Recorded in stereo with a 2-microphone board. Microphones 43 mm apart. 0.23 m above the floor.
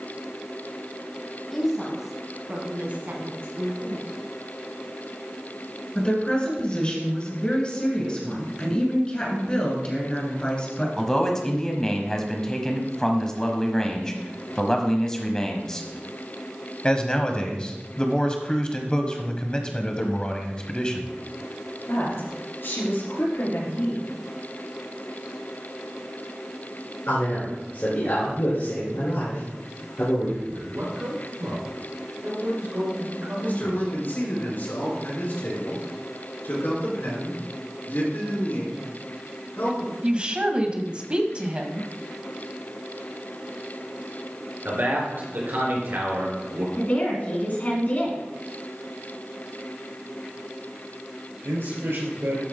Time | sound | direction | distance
1.5 | a woman speaking | 15° left (ahead or behind) | 1.7 m
6.0 | a woman speaking | 25° left (ahead or behind) | 2.5 m
11.0 | a man speaking | 10° left (ahead or behind) | 1.1 m
16.8 | a man speaking | 25° left (ahead or behind) | 1.0 m
21.9 | a woman speaking | 65° left (ahead or behind) | 3.5 m
27.1 | a man speaking | 50° left (ahead or behind) | 3.5 m
30.5 | a man speaking | 55° right (ahead or behind) | 3.5 m
33.4 | a man speaking | 55° left (ahead or behind) | 4 m
40.0 | a woman speaking | 30° right (ahead or behind) | 1.0 m
44.6 | a man speaking | 60° right (ahead or behind) | 3.5 m
46.8 | a woman speaking | 45° left (ahead or behind) | 2.5 m
51.4 | a man speaking | 65° right (ahead or behind) | 4 m